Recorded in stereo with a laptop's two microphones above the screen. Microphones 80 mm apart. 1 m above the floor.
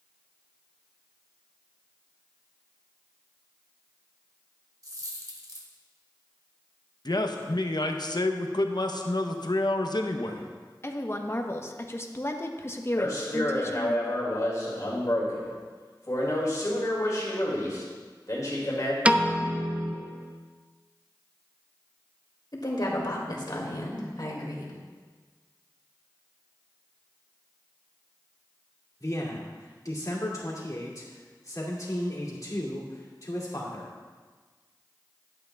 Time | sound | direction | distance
4.8 | a dropped coin | 50° right (ahead or behind) | 1.1 m
7.0 | a man speaking | 60° left (ahead or behind) | 0.7 m
10.8 | a woman speaking | 30° left (ahead or behind) | 0.8 m
13.0 | a man speaking | 50° left (ahead or behind) | 1.9 m
19.1 | a piano | 15° right (ahead or behind) | 0.7 m
22.5 | a woman speaking | 55° left (ahead or behind) | 1.7 m
29.0 | a man speaking | 45° left (ahead or behind) | 2 m